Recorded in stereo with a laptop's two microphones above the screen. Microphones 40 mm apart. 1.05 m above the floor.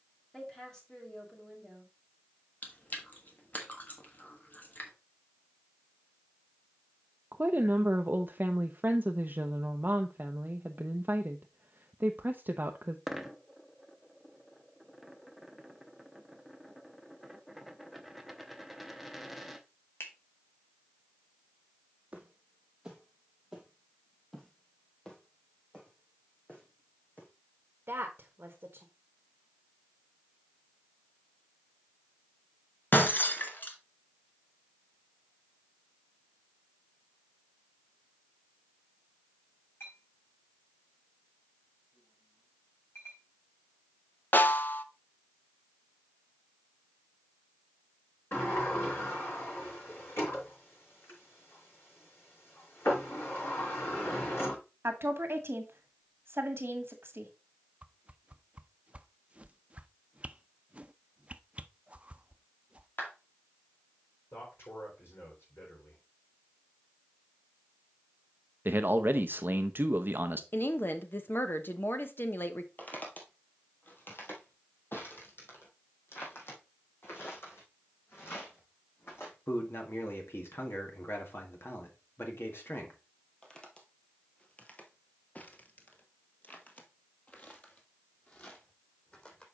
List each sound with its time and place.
0.3 s a woman speaking: 15° left (ahead or behind), 2.0 m
2.6 s chewing: 45° left (ahead or behind), 1.3 m
7.3 s a woman speaking: 50° right (ahead or behind), 0.5 m
13.1 s a dropped coin: centre (ahead or behind), 0.6 m
20.0 s a finger snap: 80° left, 1.8 m
22.1 s footsteps: 35° right (ahead or behind), 1.8 m; by 27.3 s 40° left (ahead or behind), 2.5 m
27.9 s a woman speaking: 65° right (ahead or behind), 1.3 m
32.9 s breaking glass: 50° left (ahead or behind), 1.5 m
39.8 s a clink: 75° left (ahead or behind), 4 m
44.3 s a snare drum: 55° left (ahead or behind), 0.7 m
48.3 s a sliding door: 70° left (ahead or behind), 5 m
54.8 s a woman speaking: 70° right (ahead or behind), 1.7 m
57.8 s a whoosh: 30° right (ahead or behind), 0.5 m
63.0 s a clap: 60° left (ahead or behind), 2.5 m
64.3 s a man speaking: 80° left, 4 m
68.7 s a man speaking: 60° right (ahead or behind), 0.6 m
70.5 s a woman speaking: 60° left (ahead or behind), 0.9 m
72.8 s footsteps: 40° left (ahead or behind), 1.8 m; by 79.3 s 75° left (ahead or behind), 4.5 m
79.5 s a man speaking: 75° left (ahead or behind), 1.8 m
83.4 s footsteps: 20° left (ahead or behind), 1.5 m; by 89.5 s 30° left (ahead or behind), 2.5 m